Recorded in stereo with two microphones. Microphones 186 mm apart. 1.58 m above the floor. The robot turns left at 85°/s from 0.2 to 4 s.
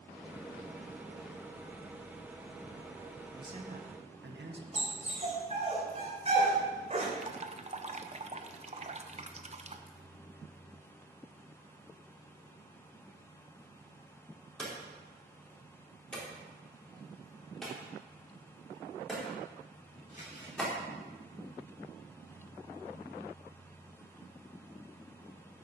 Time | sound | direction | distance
3.4 | a man speaking | 20° right | 1.7 m
4.7 | a dog barking | 35° right (ahead or behind) | 3 m
7.2 | dripping | 35° right (ahead or behind) | 0.8 m
9.9 | a ringtone | 50° right (ahead or behind) | 3.5 m
14.6 | hammering | 5° left (ahead or behind) | 4.5 m
20.1 | crumpling | 45° left (ahead or behind) | 7 m